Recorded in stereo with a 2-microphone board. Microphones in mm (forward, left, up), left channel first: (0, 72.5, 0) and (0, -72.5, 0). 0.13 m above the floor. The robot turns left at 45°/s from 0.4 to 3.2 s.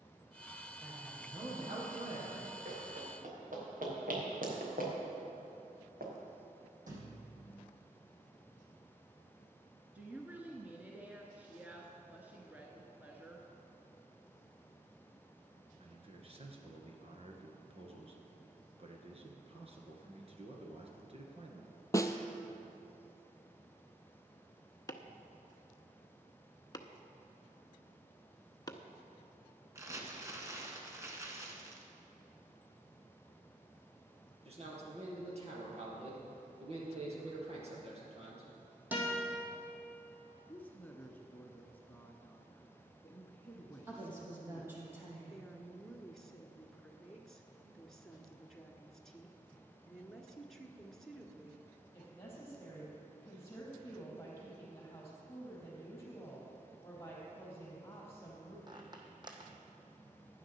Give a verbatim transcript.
Do you really mean it, Aunt? She asked, flushing red with pleasure. I am very sensible of the honor of your proposals, but it is impossible for me to do otherwise than to decline them. Just now it's the wind in the tower, probably. The wind plays queer pranks up there sometimes. This letter's worth a thought, Doctor. Others was about you telling. They are nearly silver perfects, those sons of the dragon's teeth, and unless you treat them suitably, if necessary, conserve fuel by keeping the house cooler than usual, or by closing off some room.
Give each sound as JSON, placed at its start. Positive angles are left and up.
{"t": 0.8, "sound": "a man speaking", "azimuth_deg": -10, "distance_m": 4.5}
{"t": 2.6, "sound": "running footsteps", "side_deg": -80, "distance_m": 4.5}
{"t": 6.9, "sound": "a thud", "side_deg": -60, "distance_m": 3.0}
{"t": 9.9, "sound": "a woman speaking", "side_deg": -10, "distance_m": 1.4}
{"t": 15.8, "sound": "a man speaking", "side_deg": -45, "distance_m": 1.7}
{"t": 21.9, "sound": "a snare drum", "side_deg": 25, "distance_m": 0.7}
{"t": 24.9, "sound": "chopping", "side_deg": 25, "distance_m": 0.7}
{"t": 29.8, "sound": "crumpling", "side_deg": -20, "distance_m": 1.6}
{"t": 34.5, "sound": "a man speaking", "side_deg": -45, "distance_m": 3.5}
{"t": 38.9, "sound": "a guitar", "side_deg": -10, "distance_m": 3.0}
{"t": 40.5, "sound": "a woman speaking", "side_deg": 15, "distance_m": 1.1}
{"t": 43.9, "sound": "a woman speaking", "side_deg": -15, "distance_m": 4.5}
{"t": 45.3, "sound": "a woman speaking", "side_deg": 5, "distance_m": 1.4}
{"t": 51.9, "sound": "a woman speaking", "side_deg": 20, "distance_m": 4.5}
{"t": 58.7, "sound": "a squeak", "side_deg": -30, "distance_m": 1.3}